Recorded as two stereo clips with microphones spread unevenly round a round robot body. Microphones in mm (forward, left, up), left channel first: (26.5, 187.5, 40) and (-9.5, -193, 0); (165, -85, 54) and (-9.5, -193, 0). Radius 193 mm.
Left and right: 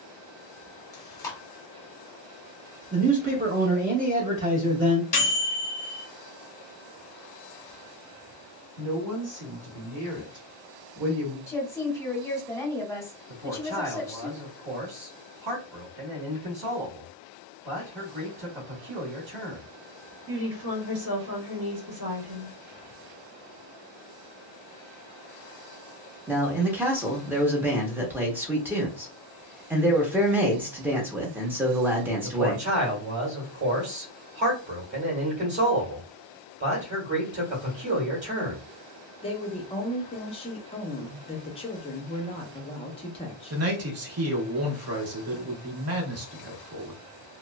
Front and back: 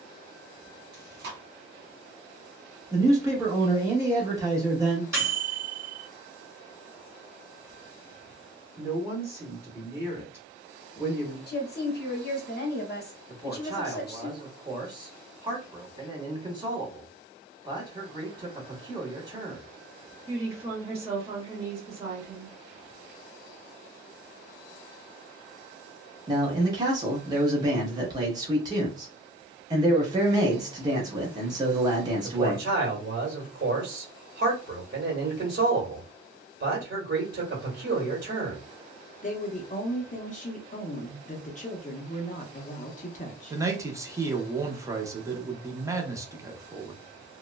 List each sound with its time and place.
0.9 s chewing: 170° left, 0.7 m
2.9 s a man speaking: 130° right, 0.8 m
5.1 s a microwave: 155° left, 1.3 m
8.8 s a woman speaking: 80° right, 1.3 m
11.5 s a woman speaking: straight ahead, 1.1 m
13.3 s a man speaking: 90° right, 1.3 m
20.3 s a woman speaking: 105° right, 1.4 m
26.3 s a man speaking: 165° right, 0.9 m
32.2 s a man speaking: 145° right, 1.3 m
39.2 s a woman speaking: 20° left, 0.7 m
43.5 s a man speaking: 100° right, 0.9 m